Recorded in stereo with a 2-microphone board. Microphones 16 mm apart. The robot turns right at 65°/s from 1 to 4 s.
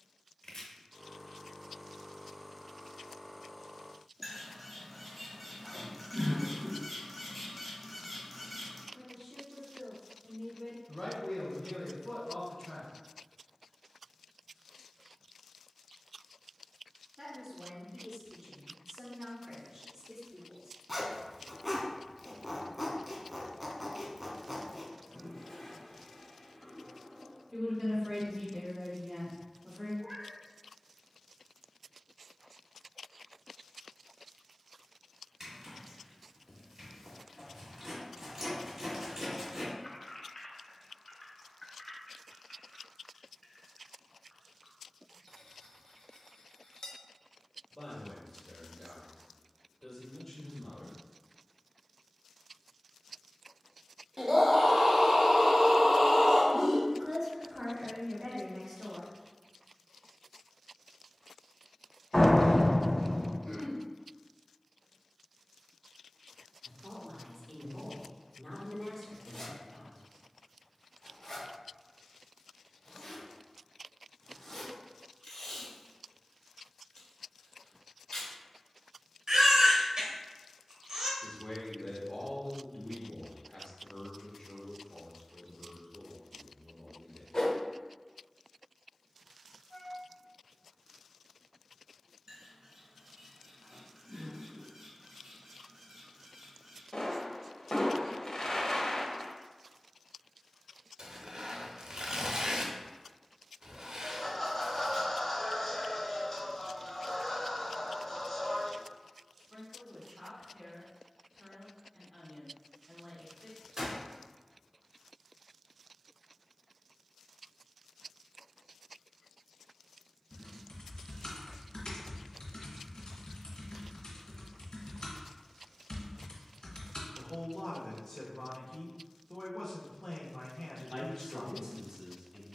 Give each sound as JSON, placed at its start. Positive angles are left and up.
{"t": 0.4, "sound": "chopping", "side_deg": 30, "distance_m": 0.5}
{"t": 4.2, "sound": "a bird", "side_deg": -5, "distance_m": 1.1}
{"t": 8.9, "sound": "a woman speaking", "side_deg": -10, "distance_m": 0.7}
{"t": 10.9, "sound": "a man speaking", "side_deg": 50, "distance_m": 1.2}
{"t": 17.2, "sound": "a woman speaking", "side_deg": -30, "distance_m": 0.9}
{"t": 20.9, "sound": "a zipper", "side_deg": -25, "distance_m": 0.6}
{"t": 24.9, "sound": "a toilet flushing", "side_deg": 20, "distance_m": 1.6}
{"t": 27.5, "sound": "a woman speaking", "side_deg": -15, "distance_m": 1.5}
{"t": 30.0, "sound": "a cat meowing", "side_deg": -65, "distance_m": 0.7}
{"t": 35.4, "sound": "a zipper", "side_deg": -25, "distance_m": 1.8}
{"t": 39.8, "sound": "keys jangling", "side_deg": 50, "distance_m": 0.7}
{"t": 45.3, "sound": "cutlery clinking", "side_deg": 65, "distance_m": 0.6}
{"t": 47.7, "sound": "a man speaking", "side_deg": 25, "distance_m": 1.4}
{"t": 54.2, "sound": "a scream", "side_deg": -15, "distance_m": 0.7}
{"t": 56.9, "sound": "a woman speaking", "side_deg": -25, "distance_m": 1.5}
{"t": 62.1, "sound": "a door slam", "side_deg": 55, "distance_m": 1.1}
{"t": 63.4, "sound": "throat clearing", "side_deg": 35, "distance_m": 1.3}
{"t": 66.7, "sound": "a woman speaking", "side_deg": 20, "distance_m": 1.2}
{"t": 69.3, "sound": "a zipper", "side_deg": 45, "distance_m": 1.6}
{"t": 75.2, "sound": "tape being pulled", "side_deg": 55, "distance_m": 1.6}
{"t": 79.3, "sound": "a baby crying", "side_deg": -45, "distance_m": 1.0}
{"t": 81.2, "sound": "a man speaking", "side_deg": 50, "distance_m": 1.0}
{"t": 87.3, "sound": "a whoosh", "side_deg": 40, "distance_m": 0.7}
{"t": 89.7, "sound": "a flute", "side_deg": 15, "distance_m": 1.6}
{"t": 92.3, "sound": "a bird", "side_deg": -40, "distance_m": 1.1}
{"t": 96.9, "sound": "a pop", "side_deg": 70, "distance_m": 0.8}
{"t": 101.0, "sound": "tearing paper", "side_deg": -75, "distance_m": 0.6}
{"t": 104.0, "sound": "laughter", "side_deg": 10, "distance_m": 1.6}
{"t": 109.4, "sound": "a woman speaking", "side_deg": -10, "distance_m": 1.3}
{"t": 113.8, "sound": "a gunshot", "side_deg": -40, "distance_m": 1.5}
{"t": 120.3, "sound": "typing on a keyboard", "side_deg": 85, "distance_m": 1.2}
{"t": 127.2, "sound": "a man speaking", "side_deg": 40, "distance_m": 1.0}
{"t": 130.9, "sound": "a man speaking", "side_deg": -30, "distance_m": 0.9}